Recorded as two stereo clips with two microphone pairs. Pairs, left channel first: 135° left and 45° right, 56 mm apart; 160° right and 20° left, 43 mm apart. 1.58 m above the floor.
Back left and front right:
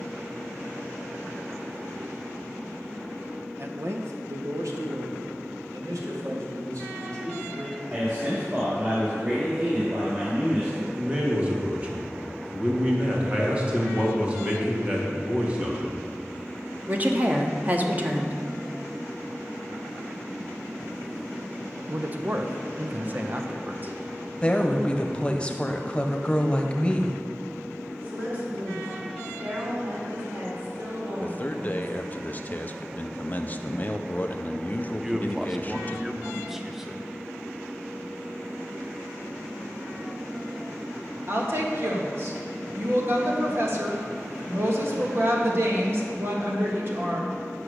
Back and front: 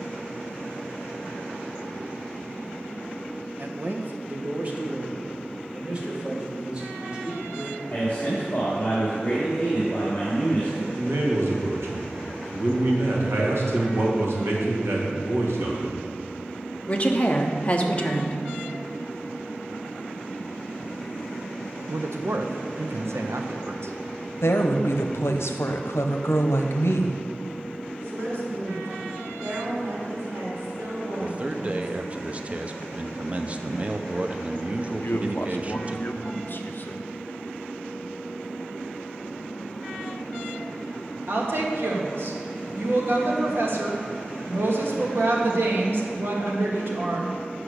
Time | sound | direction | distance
3.6 | a man speaking | 10° right | 0.8 m
7.9 | a man speaking | 95° right | 3 m
10.9 | a man speaking | 20° left | 1.8 m
16.9 | a woman speaking | 105° right | 1.0 m
21.9 | a man speaking | 10° left | 0.8 m
24.4 | a woman speaking | 155° right | 0.9 m
28.0 | a woman speaking | 5° left | 4 m
31.2 | a man speaking | 75° left | 0.6 m
35.0 | a man speaking | 130° right | 0.7 m
41.3 | a woman speaking | 5° right | 1.7 m